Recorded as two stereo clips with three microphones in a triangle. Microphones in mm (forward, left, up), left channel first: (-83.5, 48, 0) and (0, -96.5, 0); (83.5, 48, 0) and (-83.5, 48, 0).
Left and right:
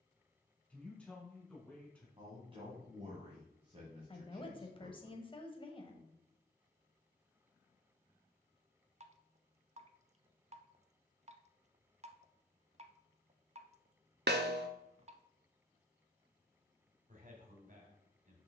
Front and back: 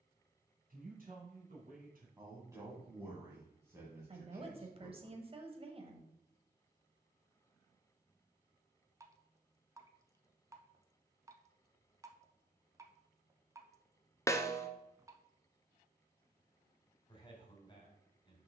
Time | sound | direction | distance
0.7 | a man speaking | 155° right | 2.5 m
2.2 | a man speaking | 110° right | 1.7 m
4.1 | a woman speaking | 155° left | 1.1 m
9.0 | dripping | 110° right | 0.6 m
14.3 | a snare drum | 70° right | 0.6 m
17.1 | a man speaking | 50° right | 2.0 m